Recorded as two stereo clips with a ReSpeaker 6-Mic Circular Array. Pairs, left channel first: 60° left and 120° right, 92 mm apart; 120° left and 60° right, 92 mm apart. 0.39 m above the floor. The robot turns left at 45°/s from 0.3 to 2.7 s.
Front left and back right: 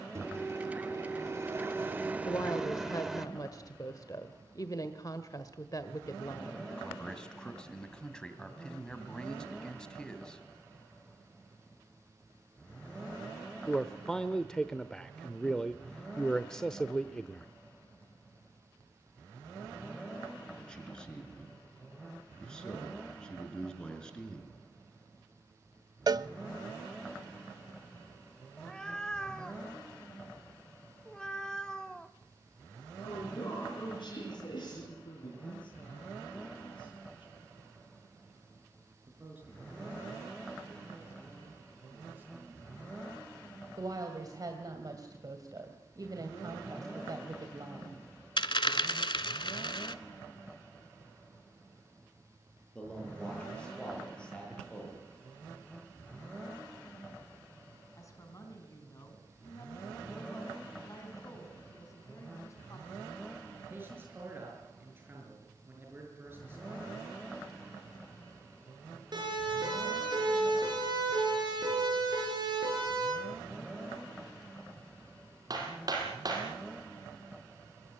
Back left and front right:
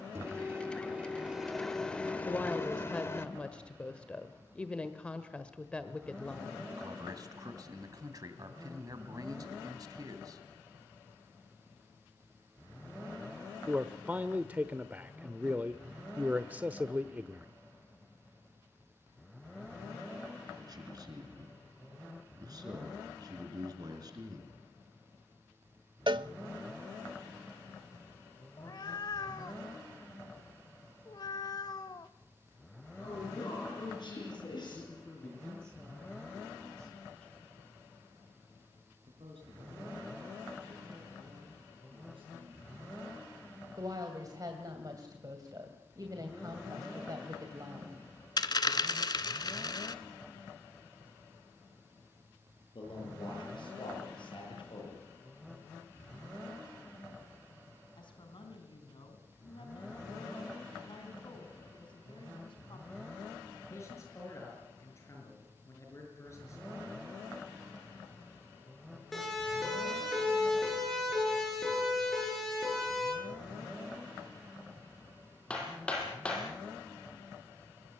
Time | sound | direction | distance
0.1 | a microwave | 95° right | 1.2 m
2.3 | a woman speaking | 70° left | 1.3 m
6.7 | a man speaking | 20° right | 2.5 m
13.7 | a man speaking | 15° right | 0.8 m
20.6 | a man speaking | 20° right | 5 m
26.1 | a cowbell | 80° right | 0.5 m
28.6 | a cat meowing | 140° left | 0.9 m
33.0 | a woman speaking | 90° left | 9 m
34.7 | a man speaking | 50° left | 5.5 m
39.1 | a man speaking | 55° right | 5.5 m
43.8 | a woman speaking | 90° right | 2.5 m
48.4 | a dropped coin | 85° left | 0.9 m
52.8 | a man speaking | 140° left | 9 m
58.0 | a woman speaking | 110° left | 4 m
63.7 | a man speaking | 175° left | 6 m
69.1 | a siren | 150° right | 9 m
75.5 | hammering | 165° right | 6 m